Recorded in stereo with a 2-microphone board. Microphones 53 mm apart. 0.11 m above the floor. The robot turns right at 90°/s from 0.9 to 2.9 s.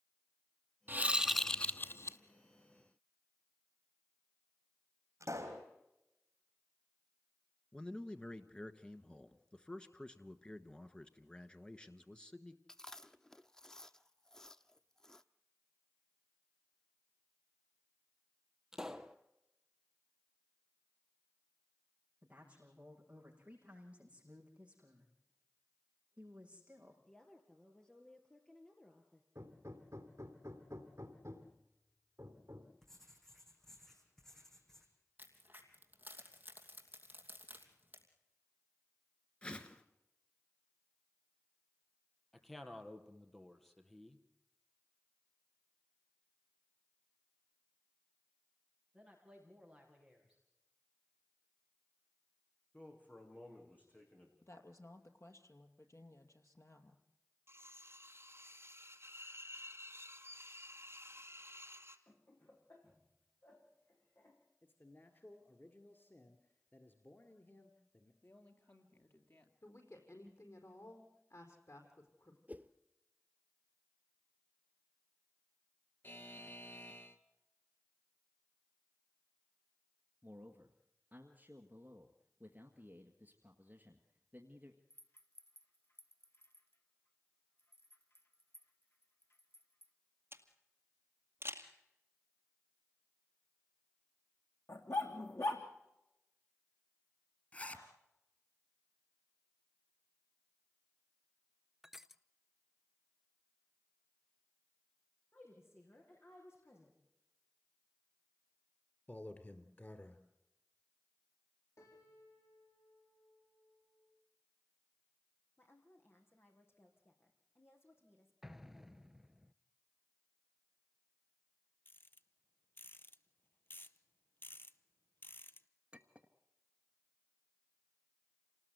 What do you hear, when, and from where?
0.9 s a whoosh: 40° right, 0.8 m; by 2.2 s 75° left, 0.8 m
5.2 s a pop: 70° right (ahead or behind), 4 m
7.7 s a man speaking: 20° left (ahead or behind), 1.1 m
12.7 s chewing: 10° left (ahead or behind), 0.7 m
18.7 s a pop: 10° right (ahead or behind), 1.2 m
22.2 s a woman speaking: 20° right (ahead or behind), 7.5 m
27.1 s a woman speaking: 10° left (ahead or behind), 2.5 m
29.4 s hammering: 60° right (ahead or behind), 3 m
32.8 s writing: 10° left (ahead or behind), 4 m
35.2 s a crack: 35° right (ahead or behind), 2.5 m
39.4 s a whoosh: 20° left (ahead or behind), 1.4 m
42.3 s a man speaking: 5° left (ahead or behind), 2.5 m
48.9 s a man speaking: 5° right (ahead or behind), 10 m
52.7 s a man speaking: 30° left (ahead or behind), 7 m
54.4 s a woman speaking: 65° left (ahead or behind), 2.5 m
57.5 s cutlery clinking: 50° right (ahead or behind), 1.7 m
62.1 s laughter: 55° left (ahead or behind), 7.5 m
64.6 s a man speaking: 40° left (ahead or behind), 1.9 m
68.2 s a woman speaking: 55° left (ahead or behind), 3 m
69.6 s a woman speaking: 70° left (ahead or behind), 5 m
72.5 s a whoosh: 35° right (ahead or behind), 0.9 m
76.0 s a buzzer: 45° left (ahead or behind), 1.4 m
80.2 s a man speaking: 35° right (ahead or behind), 1.7 m
84.9 s a rattle: 50° left (ahead or behind), 1.1 m
90.3 s a camera shutter: 50° right (ahead or behind), 2 m
94.7 s a dog barking: 75° left (ahead or behind), 3 m
97.5 s a zipper: 25° left (ahead or behind), 2.5 m
101.8 s crushing: 5° right (ahead or behind), 0.5 m
105.3 s a woman speaking: 55° left (ahead or behind), 5 m
109.1 s a man speaking: 35° left (ahead or behind), 1.8 m
111.8 s a piano: 75° left (ahead or behind), 6.5 m
115.6 s a woman speaking: 50° left (ahead or behind), 4.5 m
118.4 s an explosion: 5° right (ahead or behind), 0.6 m
121.8 s a rattle: 45° left (ahead or behind), 0.7 m
125.9 s a clink: 25° right (ahead or behind), 1.2 m